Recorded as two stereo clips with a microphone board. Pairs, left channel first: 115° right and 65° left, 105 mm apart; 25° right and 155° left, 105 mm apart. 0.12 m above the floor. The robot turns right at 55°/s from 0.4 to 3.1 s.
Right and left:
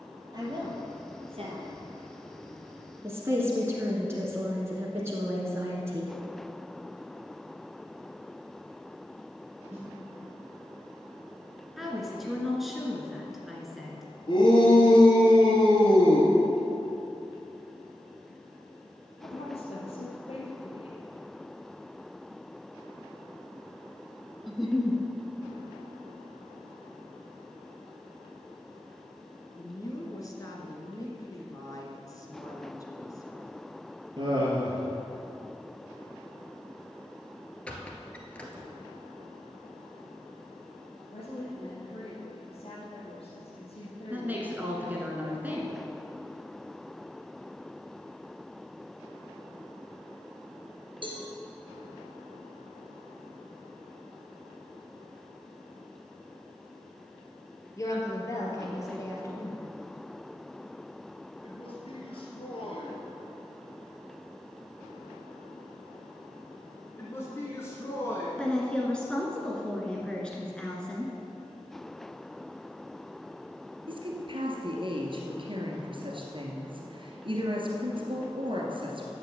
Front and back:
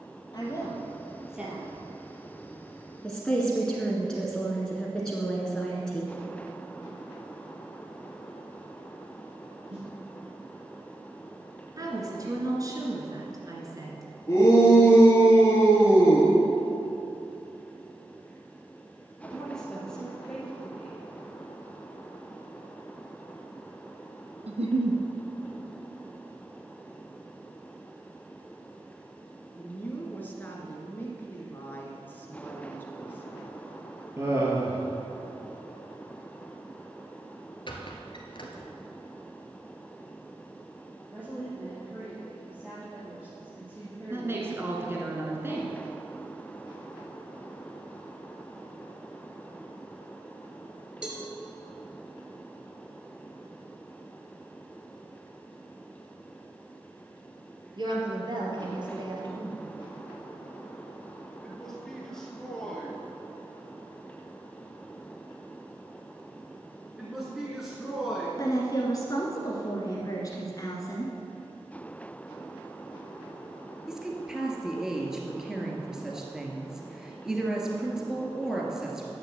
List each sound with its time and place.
0.3 s a woman speaking: 25° left, 3 m; by 1.8 s 100° left, 3 m
3.0 s a woman speaking: 50° left, 1.5 m; by 6.1 s 55° left, 1.5 m
9.7 s a snare drum: 140° left, 4 m
11.8 s a woman speaking: 155° left, 1.9 m
14.3 s a shout: 80° right, 2.5 m
19.2 s a woman speaking: 105° right, 3 m
24.5 s a giggle: 155° left, 1.2 m
29.6 s a woman speaking: 85° right, 1.7 m
34.2 s laughter: 100° left, 2 m
37.7 s a squeak: 35° right, 1.4 m
41.1 s a woman speaking: 120° right, 3.5 m
44.1 s a woman speaking: 120° left, 1.4 m
51.0 s a cowbell: 80° left, 2.5 m
57.8 s a woman speaking: 170° right, 2.5 m
61.4 s a man speaking: 105° right, 2.5 m
67.0 s a man speaking: 120° right, 1.7 m
68.4 s a woman speaking: 35° right, 1.4 m
73.9 s a woman speaking: 75° left, 1.9 m